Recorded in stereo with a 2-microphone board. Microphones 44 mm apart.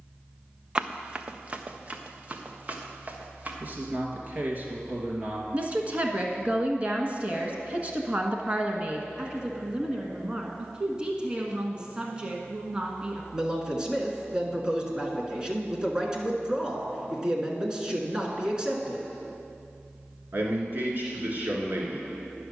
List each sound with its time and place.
0.8 s running footsteps: 20° right (ahead or behind), 0.6 m; by 3.5 s 35° right (ahead or behind), 2.5 m
3.6 s a man speaking: 40° right (ahead or behind), 2 m
5.5 s a woman speaking: 30° right (ahead or behind), 1.2 m
9.2 s a woman speaking: 20° right (ahead or behind), 1.2 m
10.6 s a woman speaking: 20° right (ahead or behind), 1.1 m
13.3 s a man speaking: 15° right (ahead or behind), 1.6 m
20.3 s a man speaking: 45° right (ahead or behind), 2 m